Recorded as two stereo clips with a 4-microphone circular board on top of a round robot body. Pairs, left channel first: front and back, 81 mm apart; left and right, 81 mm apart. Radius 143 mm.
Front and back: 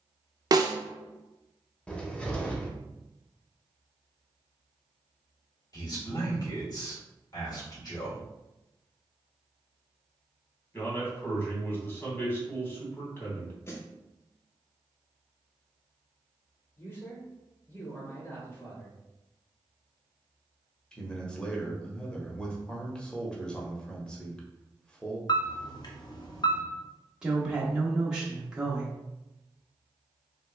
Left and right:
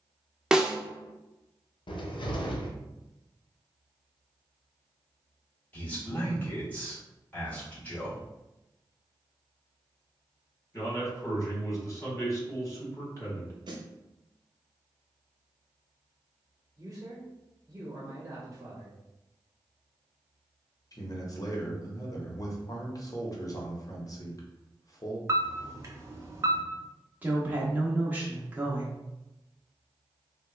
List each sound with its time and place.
0.5 s a snare drum: 170° right, 0.7 m
1.9 s a cupboard door: 75° left, 0.6 m
5.7 s a man speaking: 25° left, 2.0 m
10.7 s a man speaking: 50° left, 1.9 m
13.7 s a snare drum: 60° right, 0.6 m
16.8 s a man speaking: 45° right, 1.2 m
20.9 s a man speaking: 75° left, 1.1 m
25.3 s a camera shutter: 35° right, 0.7 m
27.2 s a woman speaking: 115° right, 1.0 m